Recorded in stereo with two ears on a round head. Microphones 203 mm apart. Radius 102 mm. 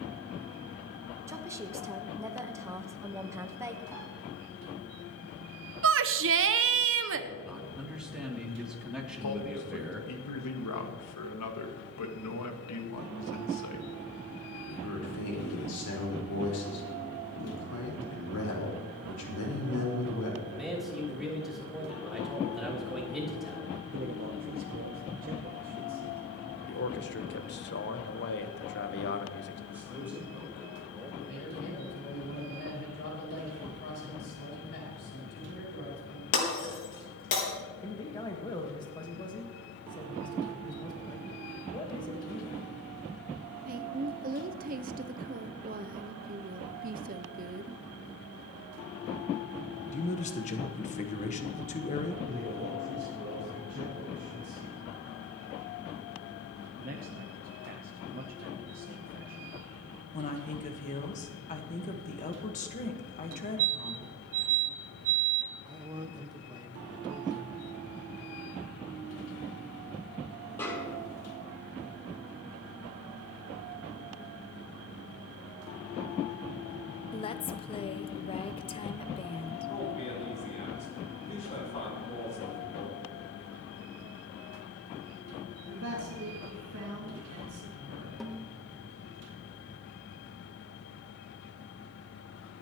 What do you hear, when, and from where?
1.3 s a woman speaking: 15° right (ahead or behind), 1.1 m
3.9 s a piano: 10° left (ahead or behind), 6 m
5.8 s a shout: 60° right (ahead or behind), 0.9 m
7.4 s a man speaking: 5° right (ahead or behind), 3 m
9.2 s a man speaking: 85° left, 1.9 m
14.7 s a man speaking: 70° left (ahead or behind), 5 m
20.5 s a man speaking: centre (ahead or behind), 3.5 m
23.9 s a man speaking: 40° right (ahead or behind), 0.8 m
26.7 s a man speaking: 50° left (ahead or behind), 1.1 m
29.7 s a man speaking: 5° right (ahead or behind), 6 m
31.2 s a man speaking: 45° left (ahead or behind), 6 m
36.3 s breaking glass: 60° left (ahead or behind), 4 m
37.8 s a man speaking: 20° left (ahead or behind), 1.5 m
43.7 s a woman speaking: 40° right (ahead or behind), 0.6 m
49.9 s a man speaking: 30° left (ahead or behind), 1.2 m
52.3 s a man speaking: 50° right (ahead or behind), 4 m
56.8 s a man speaking: 40° right (ahead or behind), 0.9 m
60.1 s a woman speaking: 35° left (ahead or behind), 1.4 m
63.3 s a fire alarm: 60° right (ahead or behind), 2.0 m
65.7 s a man speaking: 20° right (ahead or behind), 0.9 m
70.6 s a snare drum: 10° left (ahead or behind), 1.6 m
77.1 s a woman speaking: 25° left (ahead or behind), 0.6 m
79.7 s a man speaking: 30° left (ahead or behind), 4 m
85.7 s a man speaking: 65° right (ahead or behind), 2.5 m
88.2 s a snare drum: centre (ahead or behind), 1.1 m